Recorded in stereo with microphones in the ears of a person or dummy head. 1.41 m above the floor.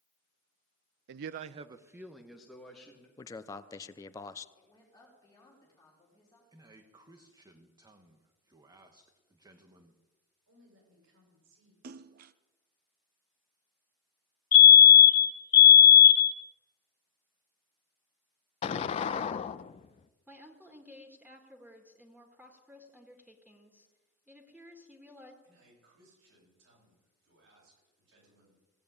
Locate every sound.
1.1 s a man speaking: 65° right (ahead or behind), 0.6 m; by 3.1 s 10° left (ahead or behind), 1.9 m
3.2 s a man speaking: 15° left (ahead or behind), 0.7 m
4.6 s a woman speaking: 25° left (ahead or behind), 4.5 m
6.5 s a man speaking: 20° right (ahead or behind), 1.1 m
10.5 s a woman speaking: 80° right, 7.5 m
11.8 s a splash: 60° right (ahead or behind), 0.7 m
14.5 s a fire alarm: 25° left (ahead or behind), 1.0 m
18.6 s an explosion: 40° left (ahead or behind), 0.6 m
20.3 s a woman speaking: 10° right (ahead or behind), 1.8 m
25.4 s a man speaking: 75° right (ahead or behind), 8 m